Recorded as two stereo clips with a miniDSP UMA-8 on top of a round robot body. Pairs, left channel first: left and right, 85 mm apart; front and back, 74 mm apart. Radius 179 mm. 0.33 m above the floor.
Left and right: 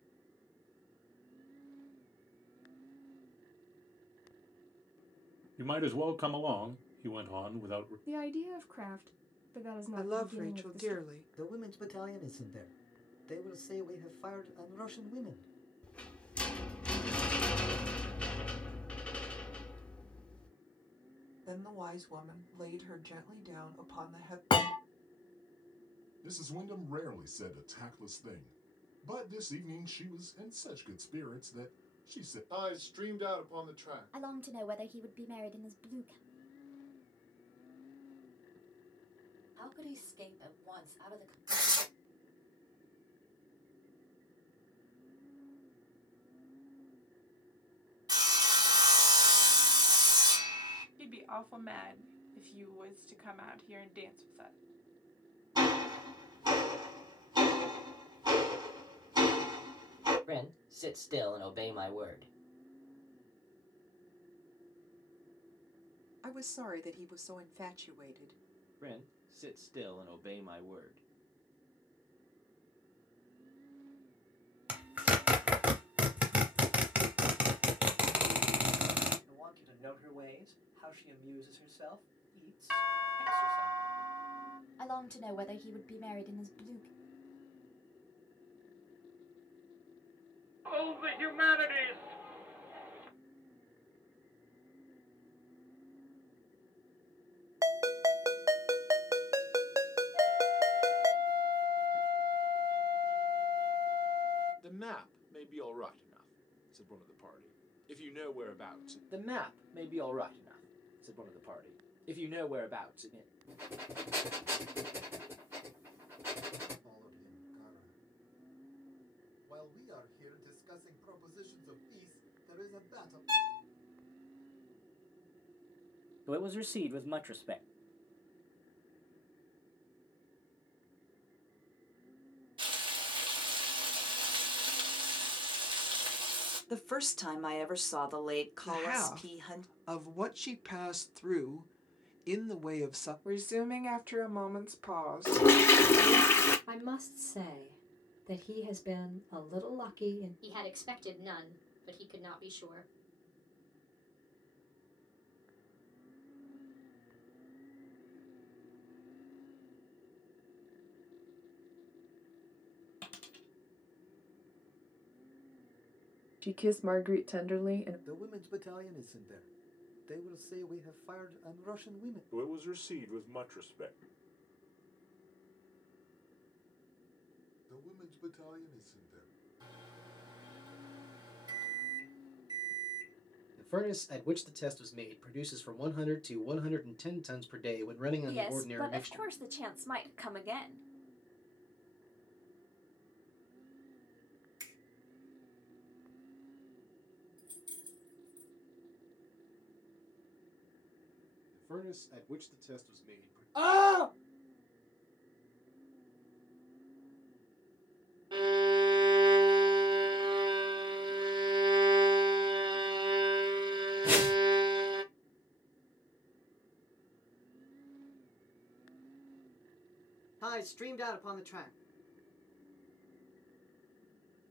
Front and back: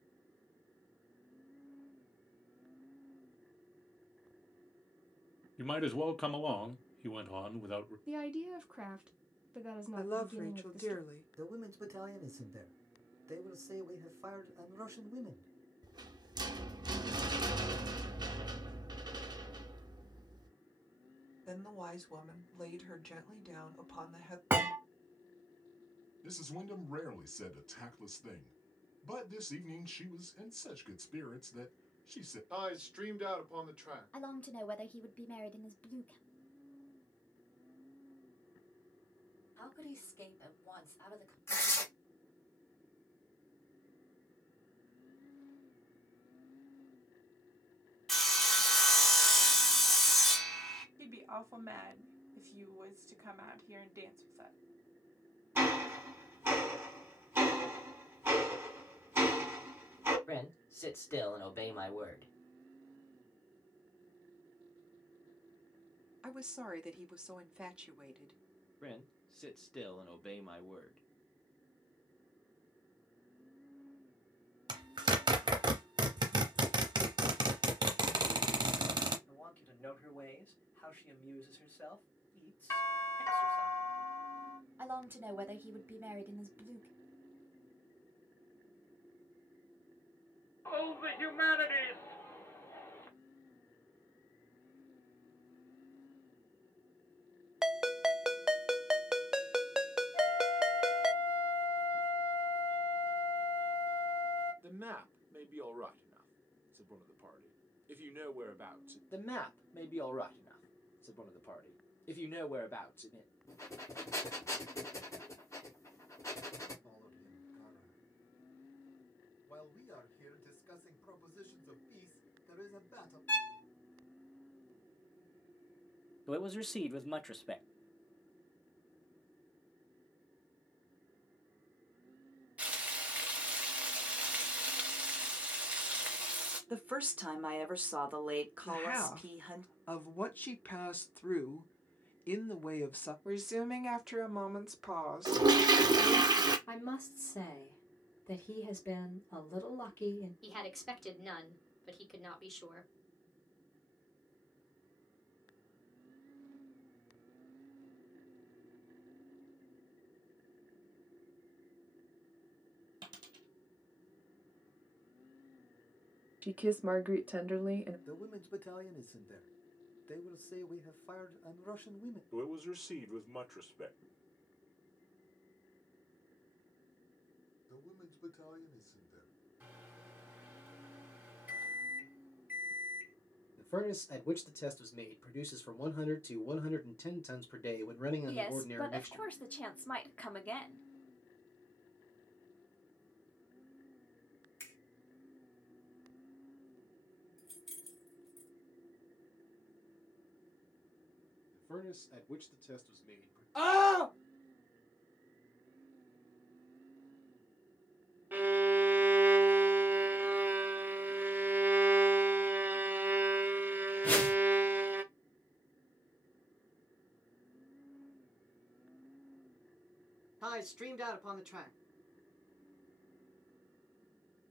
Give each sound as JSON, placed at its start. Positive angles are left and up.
{"t": 5.6, "sound": "a man speaking", "azimuth_deg": -85, "distance_m": 1.1}
{"t": 8.1, "sound": "a woman speaking", "azimuth_deg": -120, "distance_m": 0.9}
{"t": 10.0, "sound": "a woman speaking", "azimuth_deg": -20, "distance_m": 1.0}
{"t": 11.4, "sound": "a man speaking", "azimuth_deg": 165, "distance_m": 1.3}
{"t": 15.8, "sound": "a rattle", "azimuth_deg": 165, "distance_m": 0.7}
{"t": 21.5, "sound": "a woman speaking", "azimuth_deg": -80, "distance_m": 2.0}
{"t": 24.5, "sound": "a thud", "azimuth_deg": 120, "distance_m": 0.6}
{"t": 26.2, "sound": "a man speaking", "azimuth_deg": -85, "distance_m": 2.5}
{"t": 32.5, "sound": "a man speaking", "azimuth_deg": -105, "distance_m": 1.7}
{"t": 34.1, "sound": "a woman speaking", "azimuth_deg": -50, "distance_m": 0.9}
{"t": 39.6, "sound": "a woman speaking", "azimuth_deg": -50, "distance_m": 2.5}
{"t": 41.5, "sound": "tearing paper", "azimuth_deg": -55, "distance_m": 1.8}
{"t": 48.1, "sound": "sawing", "azimuth_deg": -85, "distance_m": 1.3}
{"t": 51.0, "sound": "a woman speaking", "azimuth_deg": -160, "distance_m": 1.2}
{"t": 55.5, "sound": "ticking", "azimuth_deg": -120, "distance_m": 1.8}
{"t": 60.3, "sound": "a man speaking", "azimuth_deg": -50, "distance_m": 2.5}
{"t": 66.2, "sound": "a woman speaking", "azimuth_deg": -110, "distance_m": 1.1}
{"t": 68.8, "sound": "a man speaking", "azimuth_deg": -80, "distance_m": 0.9}
{"t": 74.7, "sound": "a zipper", "azimuth_deg": -165, "distance_m": 0.8}
{"t": 79.3, "sound": "a man speaking", "azimuth_deg": -65, "distance_m": 2.5}
{"t": 82.7, "sound": "a doorbell", "azimuth_deg": -20, "distance_m": 2.5}
{"t": 84.8, "sound": "a woman speaking", "azimuth_deg": 155, "distance_m": 1.5}
{"t": 90.7, "sound": "a shout", "azimuth_deg": -35, "distance_m": 1.6}
{"t": 97.6, "sound": "a ringtone", "azimuth_deg": -105, "distance_m": 0.6}
{"t": 100.1, "sound": "a flute", "azimuth_deg": -60, "distance_m": 2.5}
{"t": 104.6, "sound": "a man speaking", "azimuth_deg": 170, "distance_m": 0.9}
{"t": 109.1, "sound": "a man speaking", "azimuth_deg": -35, "distance_m": 0.9}
{"t": 113.5, "sound": "breathing", "azimuth_deg": -35, "distance_m": 1.8}
{"t": 116.8, "sound": "a man speaking", "azimuth_deg": -65, "distance_m": 2.5}
{"t": 123.3, "sound": "a violin", "azimuth_deg": -65, "distance_m": 1.9}
{"t": 126.3, "sound": "a man speaking", "azimuth_deg": -80, "distance_m": 0.8}
{"t": 132.6, "sound": "frying", "azimuth_deg": -110, "distance_m": 1.0}
{"t": 136.7, "sound": "a woman speaking", "azimuth_deg": 175, "distance_m": 1.1}
{"t": 138.7, "sound": "a woman speaking", "azimuth_deg": -10, "distance_m": 0.8}
{"t": 143.2, "sound": "a woman speaking", "azimuth_deg": -105, "distance_m": 1.4}
{"t": 145.2, "sound": "a toilet flushing", "azimuth_deg": 150, "distance_m": 0.5}
{"t": 146.7, "sound": "a woman speaking", "azimuth_deg": -55, "distance_m": 2.0}
{"t": 150.4, "sound": "a woman speaking", "azimuth_deg": -90, "distance_m": 1.9}
{"t": 163.0, "sound": "a dropped coin", "azimuth_deg": 160, "distance_m": 0.8}
{"t": 166.4, "sound": "a woman speaking", "azimuth_deg": -135, "distance_m": 0.9}
{"t": 168.1, "sound": "a man speaking", "azimuth_deg": -40, "distance_m": 1.1}
{"t": 172.3, "sound": "a man speaking", "azimuth_deg": -100, "distance_m": 1.7}
{"t": 177.7, "sound": "a man speaking", "azimuth_deg": 0, "distance_m": 1.8}
{"t": 179.6, "sound": "a microwave", "azimuth_deg": -115, "distance_m": 1.9}
{"t": 183.6, "sound": "a man speaking", "azimuth_deg": 10, "distance_m": 1.0}
{"t": 188.3, "sound": "a woman speaking", "azimuth_deg": -50, "distance_m": 1.2}
{"t": 194.6, "sound": "a finger snap", "azimuth_deg": -55, "distance_m": 1.8}
{"t": 197.4, "sound": "keys jangling", "azimuth_deg": -95, "distance_m": 1.3}
{"t": 201.5, "sound": "a man speaking", "azimuth_deg": -55, "distance_m": 1.2}
{"t": 203.6, "sound": "a scream", "azimuth_deg": -85, "distance_m": 1.8}
{"t": 208.3, "sound": "a violin", "azimuth_deg": -115, "distance_m": 0.5}
{"t": 214.0, "sound": "a whoosh", "azimuth_deg": -50, "distance_m": 1.5}
{"t": 220.4, "sound": "a man speaking", "azimuth_deg": 120, "distance_m": 1.5}